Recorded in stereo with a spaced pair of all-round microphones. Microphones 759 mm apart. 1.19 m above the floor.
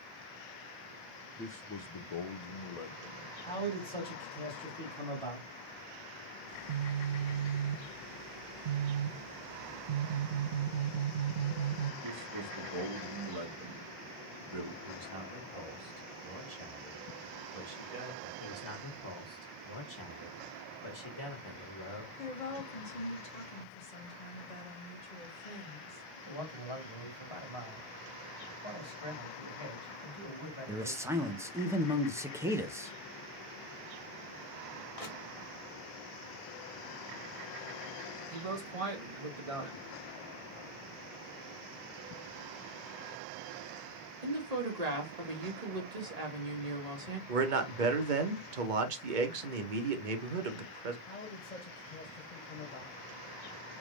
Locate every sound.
1.4 s a man speaking: 10° left (ahead or behind), 0.5 m; by 3.4 s 55° left (ahead or behind), 1.1 m
3.5 s a man speaking: 5° left (ahead or behind), 2.5 m
6.5 s a phone buzzing: 60° right (ahead or behind), 0.7 m
12.0 s a man speaking: 35° right (ahead or behind), 1.6 m
14.8 s a man speaking: 50° right (ahead or behind), 1.5 m
18.4 s a man speaking: 35° left (ahead or behind), 1.2 m
22.1 s a woman speaking: 60° left (ahead or behind), 2 m
26.2 s a man speaking: 35° left (ahead or behind), 2.5 m
30.7 s a man speaking: 5° right (ahead or behind), 0.8 m
35.0 s crushing: 50° left (ahead or behind), 1.2 m
38.3 s a man speaking: 45° right (ahead or behind), 1.3 m
44.2 s a woman speaking: 55° right (ahead or behind), 1.5 m
47.3 s a man speaking: 90° right, 1.0 m
51.1 s a man speaking: 70° left (ahead or behind), 1.4 m